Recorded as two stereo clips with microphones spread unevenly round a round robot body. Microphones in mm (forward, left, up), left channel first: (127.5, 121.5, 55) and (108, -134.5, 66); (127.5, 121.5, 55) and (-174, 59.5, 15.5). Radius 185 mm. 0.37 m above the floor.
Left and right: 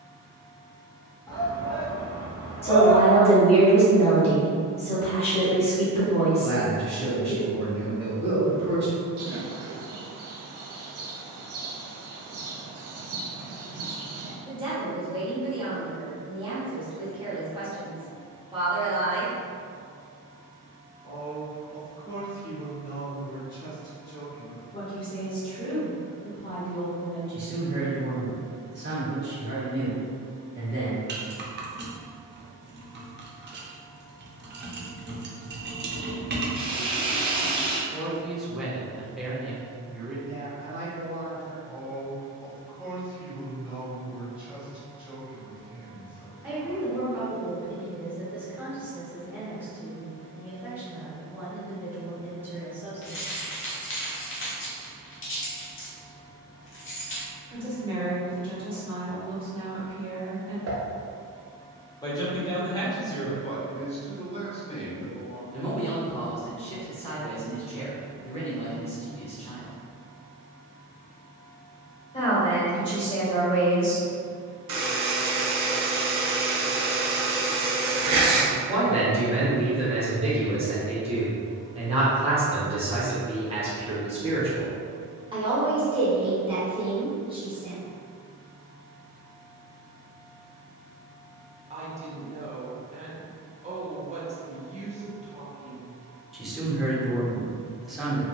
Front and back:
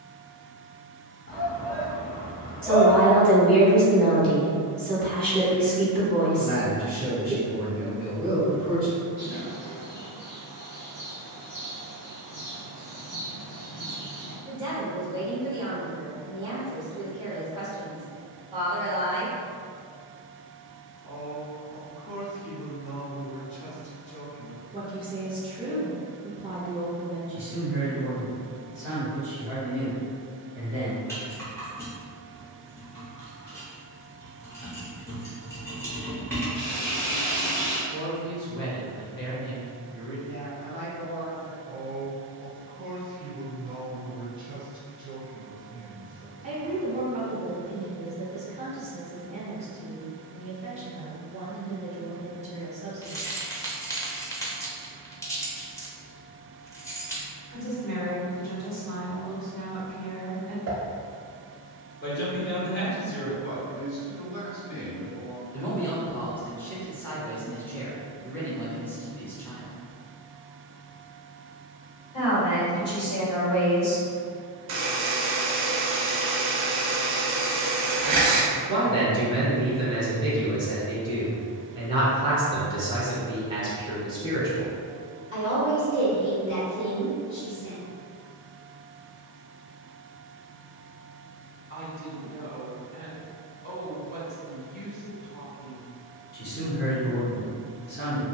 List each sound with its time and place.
1.3 s a shout: 25° left, 1.2 m; by 3.0 s 20° left, 2.0 m
2.6 s a woman speaking: 110° left, 1.4 m
6.4 s a man speaking: 45° right, 1.8 m
9.2 s a bird: 60° right, 0.7 m
14.5 s a woman speaking: 140° right, 1.0 m
21.0 s a man speaking: 75° left, 1.5 m
24.7 s a woman speaking: 140° left, 1.1 m
27.3 s a man speaking: 70° right, 1.7 m
31.1 s a rattle: 75° right, 0.6 m
36.5 s frying: 35° right, 0.8 m
37.9 s a man speaking: straight ahead, 0.9 m
40.3 s a man speaking: 80° right, 1.9 m
41.7 s a man speaking: straight behind, 1.0 m
46.4 s a woman speaking: 175° right, 0.8 m
53.0 s keys jangling: 95° left, 0.8 m
57.5 s a woman speaking: 25° right, 1.7 m
60.7 s a pop: 125° right, 0.5 m
62.0 s a man speaking: 35° left, 0.9 m
63.4 s a man speaking: 30° left, 1.1 m
65.5 s a man speaking: 105° left, 1.1 m
72.1 s a woman speaking: 25° left, 2.0 m
74.7 s a buzzer: 130° right, 0.5 m
78.7 s a man speaking: 135° right, 0.9 m
85.3 s a woman speaking: 30° right, 1.3 m
91.7 s a woman speaking: 40° right, 1.1 m
96.3 s a man speaking: straight ahead, 0.9 m